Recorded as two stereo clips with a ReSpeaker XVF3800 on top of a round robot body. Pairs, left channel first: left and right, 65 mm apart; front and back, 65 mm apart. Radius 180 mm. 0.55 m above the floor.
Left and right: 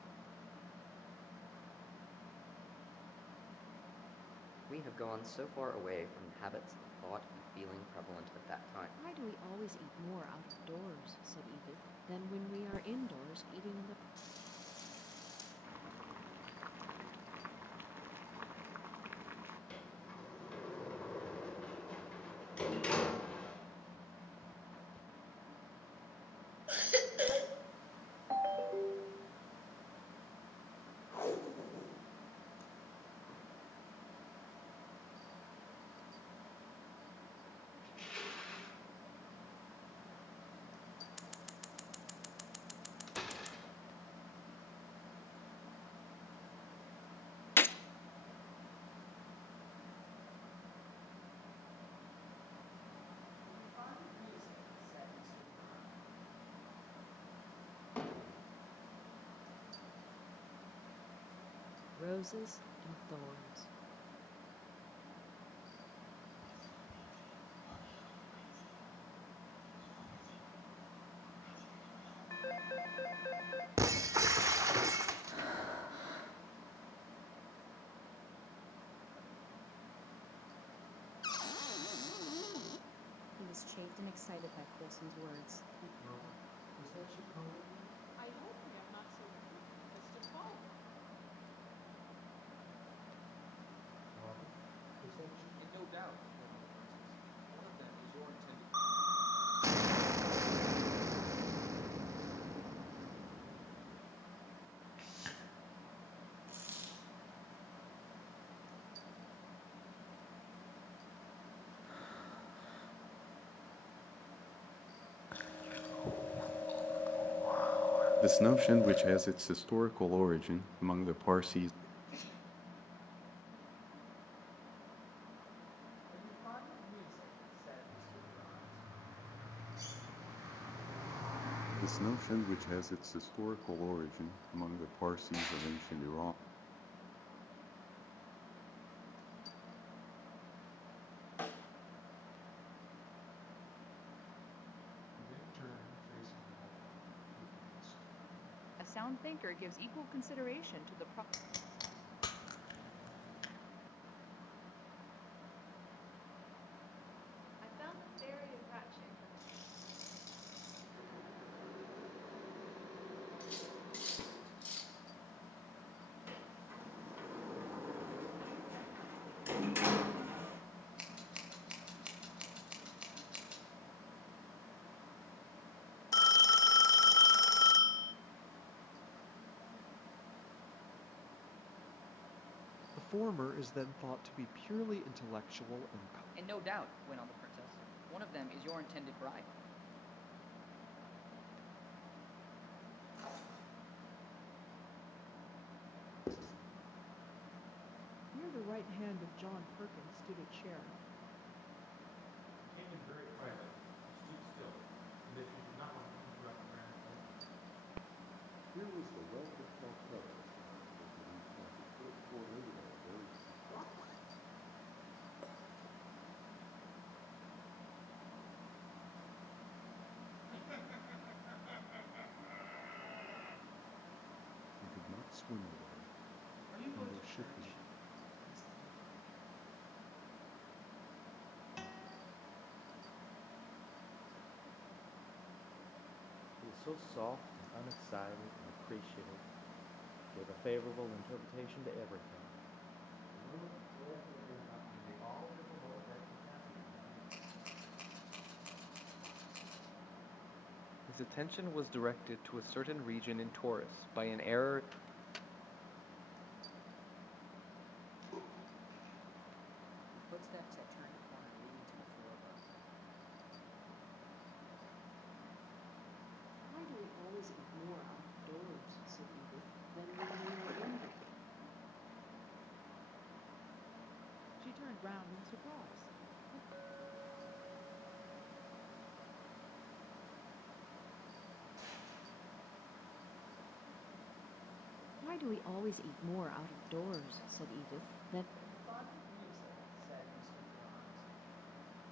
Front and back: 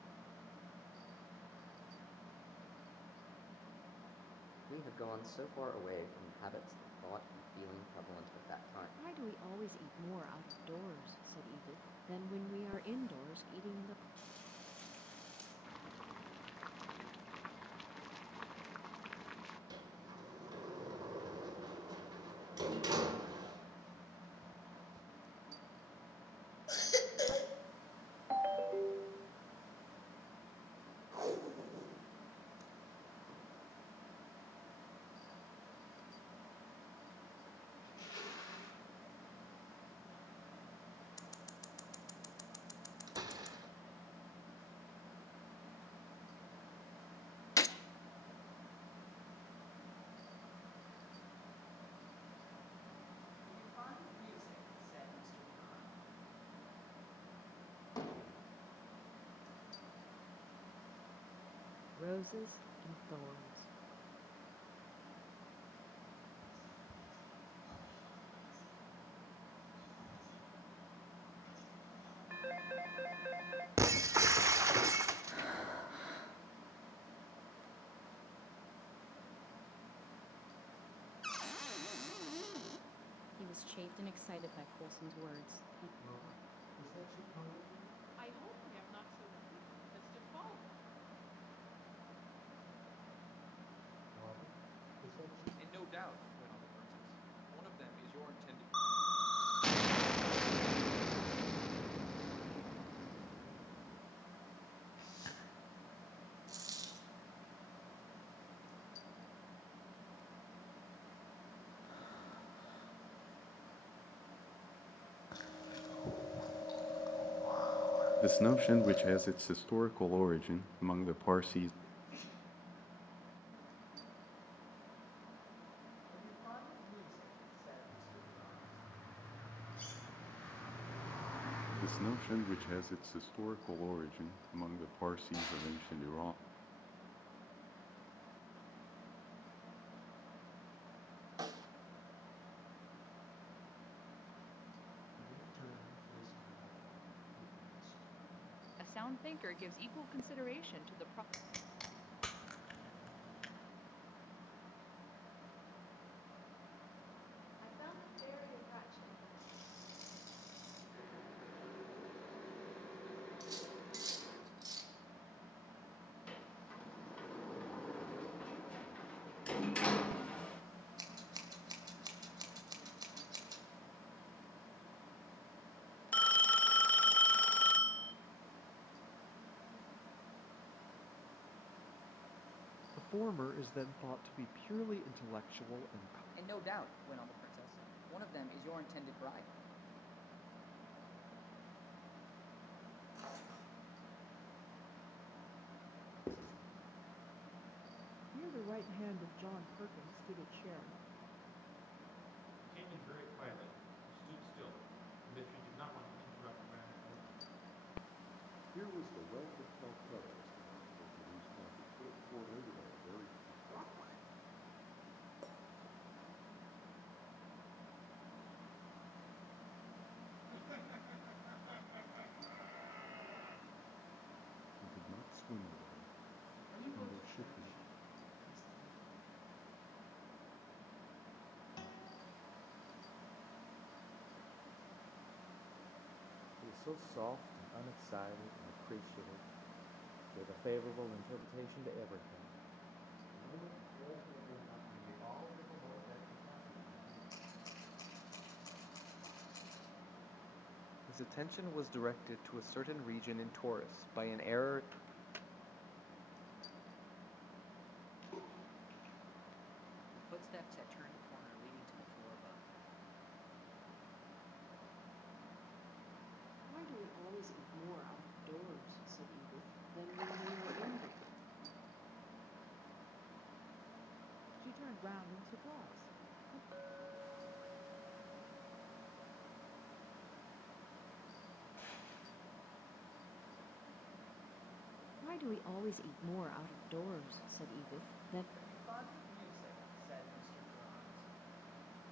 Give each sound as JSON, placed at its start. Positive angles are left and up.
{"t": 4.7, "sound": "a man speaking", "azimuth_deg": 5, "distance_m": 1.7}
{"t": 9.0, "sound": "a woman speaking", "azimuth_deg": -150, "distance_m": 0.7}
{"t": 14.2, "sound": "frying", "azimuth_deg": 70, "distance_m": 3.5}
{"t": 15.6, "sound": "boiling", "azimuth_deg": -90, "distance_m": 1.3}
{"t": 19.7, "sound": "a sliding door", "azimuth_deg": 165, "distance_m": 1.2}
{"t": 26.7, "sound": "a baby crying", "azimuth_deg": -25, "distance_m": 1.9}
{"t": 28.3, "sound": "a ringtone", "azimuth_deg": -125, "distance_m": 0.8}
{"t": 31.1, "sound": "tape being pulled", "azimuth_deg": 145, "distance_m": 2.0}
{"t": 37.8, "sound": "crushing", "azimuth_deg": 5, "distance_m": 8.5}
{"t": 41.2, "sound": "scissors", "azimuth_deg": 0, "distance_m": 1.0}
{"t": 43.1, "sound": "a door slam", "azimuth_deg": 180, "distance_m": 1.9}
{"t": 47.6, "sound": "a gunshot", "azimuth_deg": 35, "distance_m": 0.7}
{"t": 53.5, "sound": "a woman speaking", "azimuth_deg": -80, "distance_m": 7.0}
{"t": 58.0, "sound": "hammering", "azimuth_deg": 20, "distance_m": 6.5}
{"t": 62.0, "sound": "a woman speaking", "azimuth_deg": -170, "distance_m": 0.8}
{"t": 66.4, "sound": "whispering", "azimuth_deg": 25, "distance_m": 6.5}
{"t": 72.3, "sound": "a phone ringing", "azimuth_deg": 125, "distance_m": 1.1}
{"t": 73.8, "sound": "breaking glass", "azimuth_deg": -135, "distance_m": 0.7}
{"t": 75.3, "sound": "breathing", "azimuth_deg": -105, "distance_m": 10.0}
{"t": 81.2, "sound": "a cupboard door", "azimuth_deg": 85, "distance_m": 0.7}
{"t": 83.4, "sound": "a woman speaking", "azimuth_deg": -115, "distance_m": 1.1}
{"t": 86.0, "sound": "a man speaking", "azimuth_deg": -15, "distance_m": 7.5}
{"t": 88.2, "sound": "a woman speaking", "azimuth_deg": 110, "distance_m": 2.0}
{"t": 94.2, "sound": "a man speaking", "azimuth_deg": -150, "distance_m": 3.0}
{"t": 95.6, "sound": "a man speaking", "azimuth_deg": -90, "distance_m": 2.5}
{"t": 98.7, "sound": "an explosion", "azimuth_deg": -75, "distance_m": 1.1}
{"t": 105.0, "sound": "a whoosh", "azimuth_deg": -5, "distance_m": 6.0}
{"t": 106.5, "sound": "a dropped coin", "azimuth_deg": -150, "distance_m": 1.1}
{"t": 111.9, "sound": "breathing", "azimuth_deg": 10, "distance_m": 3.0}
{"t": 115.3, "sound": "chewing", "azimuth_deg": 25, "distance_m": 0.6}
{"t": 118.2, "sound": "a man speaking", "azimuth_deg": -25, "distance_m": 1.0}
{"t": 121.8, "sound": "a sneeze", "azimuth_deg": 50, "distance_m": 3.5}
{"t": 126.1, "sound": "a woman speaking", "azimuth_deg": 40, "distance_m": 4.0}
{"t": 127.9, "sound": "a bird", "azimuth_deg": -65, "distance_m": 9.5}
{"t": 131.8, "sound": "a man speaking", "azimuth_deg": 65, "distance_m": 0.9}
{"t": 135.3, "sound": "a gunshot", "azimuth_deg": 0, "distance_m": 5.0}
{"t": 141.4, "sound": "a snare drum", "azimuth_deg": 155, "distance_m": 0.6}
{"t": 145.2, "sound": "a man speaking", "azimuth_deg": 10, "distance_m": 6.0}
{"t": 148.8, "sound": "a woman speaking", "azimuth_deg": 55, "distance_m": 0.7}
{"t": 151.3, "sound": "a pop", "azimuth_deg": 80, "distance_m": 0.9}
{"t": 157.6, "sound": "a woman speaking", "azimuth_deg": -20, "distance_m": 3.5}
{"t": 159.4, "sound": "a running tap", "azimuth_deg": 45, "distance_m": 5.0}
{"t": 160.9, "sound": "boiling", "azimuth_deg": -70, "distance_m": 6.0}
{"t": 163.4, "sound": "cutlery clinking", "azimuth_deg": 160, "distance_m": 2.5}
{"t": 166.3, "sound": "a sliding door", "azimuth_deg": -60, "distance_m": 1.5}
{"t": 171.0, "sound": "scissors", "azimuth_deg": -165, "distance_m": 3.0}
{"t": 176.1, "sound": "a phone ringing", "azimuth_deg": 65, "distance_m": 0.6}
{"t": 183.0, "sound": "a man speaking", "azimuth_deg": 10, "distance_m": 0.7}
{"t": 186.3, "sound": "a man speaking", "azimuth_deg": -20, "distance_m": 1.3}
{"t": 193.2, "sound": "a drawer", "azimuth_deg": -140, "distance_m": 5.5}
{"t": 196.3, "sound": "writing", "azimuth_deg": 55, "distance_m": 1.9}
{"t": 198.3, "sound": "a woman speaking", "azimuth_deg": 175, "distance_m": 1.0}
{"t": 202.6, "sound": "a man speaking", "azimuth_deg": -105, "distance_m": 8.0}
{"t": 208.7, "sound": "a man speaking", "azimuth_deg": -80, "distance_m": 2.0}
{"t": 213.7, "sound": "a zipper", "azimuth_deg": 125, "distance_m": 0.9}
{"t": 215.4, "sound": "a clink", "azimuth_deg": -160, "distance_m": 1.5}
{"t": 220.5, "sound": "laughter", "azimuth_deg": -165, "distance_m": 4.5}
{"t": 224.8, "sound": "a man speaking", "azimuth_deg": 5, "distance_m": 0.8}
{"t": 226.7, "sound": "a woman speaking", "azimuth_deg": -5, "distance_m": 5.0}
{"t": 231.8, "sound": "a guitar", "azimuth_deg": -5, "distance_m": 0.9}
{"t": 236.6, "sound": "a man speaking", "azimuth_deg": 165, "distance_m": 0.9}
{"t": 243.3, "sound": "a man speaking", "azimuth_deg": -40, "distance_m": 9.5}
{"t": 244.9, "sound": "a man speaking", "azimuth_deg": 150, "distance_m": 6.0}
{"t": 247.3, "sound": "scissors", "azimuth_deg": -15, "distance_m": 9.5}
{"t": 251.1, "sound": "a man speaking", "azimuth_deg": 35, "distance_m": 0.8}
{"t": 254.9, "sound": "a microwave", "azimuth_deg": -170, "distance_m": 0.8}
{"t": 258.2, "sound": "a splash", "azimuth_deg": -65, "distance_m": 8.0}
{"t": 260.1, "sound": "a man speaking", "azimuth_deg": -80, "distance_m": 1.5}
{"t": 266.7, "sound": "a woman speaking", "azimuth_deg": -130, "distance_m": 1.9}
{"t": 270.1, "sound": "a splash", "azimuth_deg": -140, "distance_m": 1.5}
{"t": 274.6, "sound": "a woman speaking", "azimuth_deg": -160, "distance_m": 0.7}
{"t": 276.7, "sound": "a clink", "azimuth_deg": -130, "distance_m": 0.9}
{"t": 281.8, "sound": "a gunshot", "azimuth_deg": -55, "distance_m": 5.0}
{"t": 285.2, "sound": "a woman speaking", "azimuth_deg": 40, "distance_m": 0.8}
{"t": 288.5, "sound": "a woman speaking", "azimuth_deg": -110, "distance_m": 4.0}